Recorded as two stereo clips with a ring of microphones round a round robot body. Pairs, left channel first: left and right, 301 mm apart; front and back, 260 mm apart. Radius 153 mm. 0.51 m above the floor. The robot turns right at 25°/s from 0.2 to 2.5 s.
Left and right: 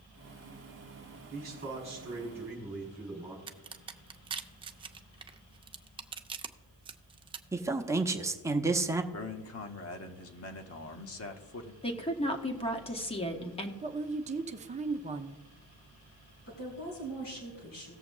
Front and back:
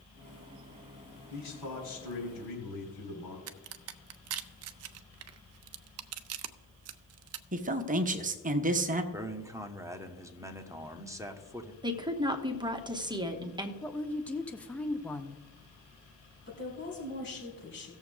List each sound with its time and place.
1.3 s a man speaking: 35° right, 4 m; by 3.4 s 5° right, 4 m
3.5 s a crack: 160° right, 0.5 m
7.5 s a man speaking: 165° right, 0.8 m
9.1 s a man speaking: 105° left, 1.2 m
11.8 s a woman speaking: 130° left, 1.1 m
13.8 s a woman speaking: 75° right, 0.7 m
16.5 s a woman speaking: 45° left, 4 m